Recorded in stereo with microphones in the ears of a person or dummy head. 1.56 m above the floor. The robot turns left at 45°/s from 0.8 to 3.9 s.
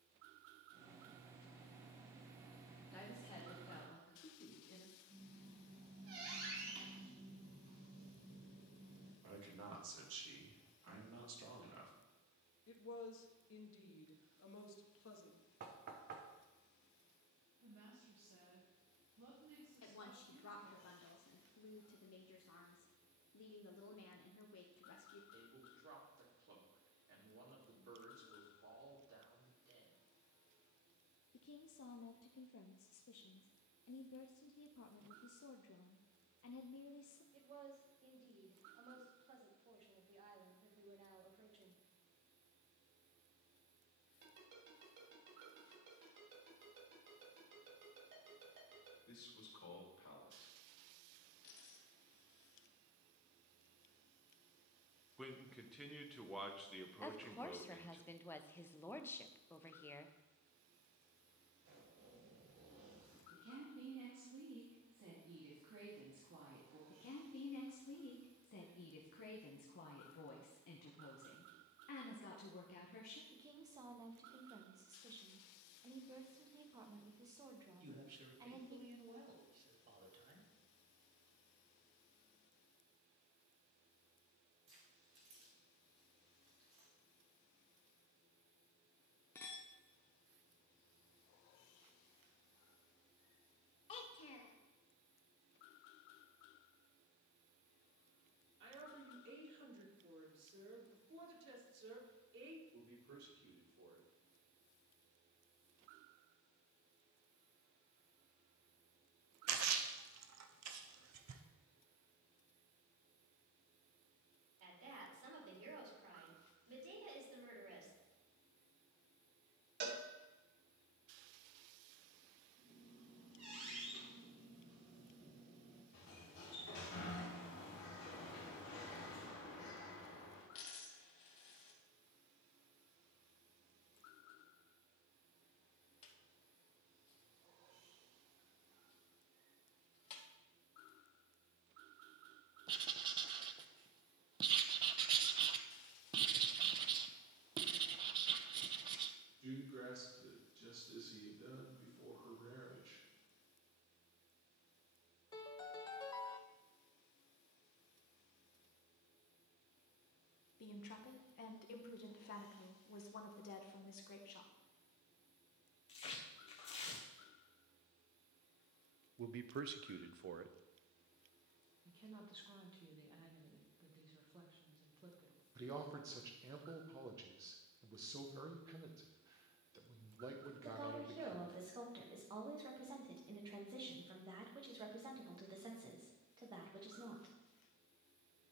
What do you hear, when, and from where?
2.9 s a woman speaking: 175° left, 1.5 m; by 4.9 s 130° left, 1.5 m
5.1 s a squeak: 55° right (ahead or behind), 2.5 m
9.2 s a man speaking: 80° right, 2.5 m
12.7 s a woman speaking: 75° left (ahead or behind), 1.3 m
15.6 s knocking: 50° right (ahead or behind), 1.0 m
17.6 s a woman speaking: 80° right, 1.5 m
19.8 s a woman speaking: 75° left (ahead or behind), 0.7 m
25.3 s a man speaking: 70° right (ahead or behind), 3.5 m
31.3 s a woman speaking: 65° left (ahead or behind), 0.5 m
37.3 s a woman speaking: 35° right (ahead or behind), 1.4 m
44.2 s a ringtone: 60° right (ahead or behind), 3 m
49.1 s a man speaking: 80° left, 2.5 m
51.4 s a dropped coin: 60° left (ahead or behind), 2.5 m
55.2 s a man speaking: 5° right (ahead or behind), 0.8 m
57.0 s a woman speaking: 15° left (ahead or behind), 0.6 m
61.6 s a zipper: 70° right (ahead or behind), 3.5 m
63.3 s a woman speaking: 75° right (ahead or behind), 2.5 m
66.9 s a woman speaking: 45° left (ahead or behind), 0.9 m
73.3 s a woman speaking: 20° right (ahead or behind), 1.0 m
77.8 s a man speaking: 50° right (ahead or behind), 2.5 m
84.7 s keys jangling: 35° right (ahead or behind), 1.6 m
89.3 s a clink: 10° left (ahead or behind), 0.5 m
93.9 s a child speaking: 35° left (ahead or behind), 1.1 m
98.6 s a woman speaking: 60° right (ahead or behind), 2.5 m
102.7 s a man speaking: 80° right, 3.5 m
109.5 s a splash: 80° right, 0.8 m
114.6 s a woman speaking: 80° right, 4 m
119.8 s a cowbell: 55° right (ahead or behind), 1.3 m
122.6 s a squeak: 35° right (ahead or behind), 3 m
125.9 s a sliding door: 55° left (ahead or behind), 2 m
130.6 s a dropped coin: 35° left (ahead or behind), 1.6 m
136.0 s a squeak: 35° left (ahead or behind), 1.1 m
142.7 s writing: 30° right (ahead or behind), 0.6 m
149.4 s a man speaking: 80° right, 3.5 m
155.3 s a piano: 20° left (ahead or behind), 0.6 m
160.6 s a woman speaking: 45° left (ahead or behind), 1.0 m
165.9 s tearing paper: 30° left (ahead or behind), 0.8 m
169.2 s a man speaking: 45° right (ahead or behind), 0.5 m
171.8 s a woman speaking: 25° right (ahead or behind), 1.5 m
175.6 s a man speaking: 20° right (ahead or behind), 0.7 m
180.6 s a woman speaking: 25° right (ahead or behind), 1.5 m